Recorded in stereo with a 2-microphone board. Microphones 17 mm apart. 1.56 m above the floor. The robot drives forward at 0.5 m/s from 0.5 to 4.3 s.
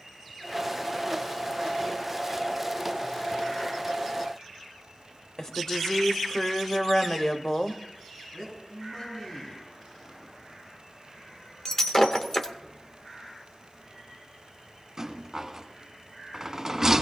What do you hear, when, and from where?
5.4 s a woman speaking: 40° left (ahead or behind), 0.8 m
8.3 s a man speaking: 50° left (ahead or behind), 7.5 m
11.7 s breaking glass: 40° left (ahead or behind), 0.8 m
15.0 s a rattle: 25° right (ahead or behind), 1.1 m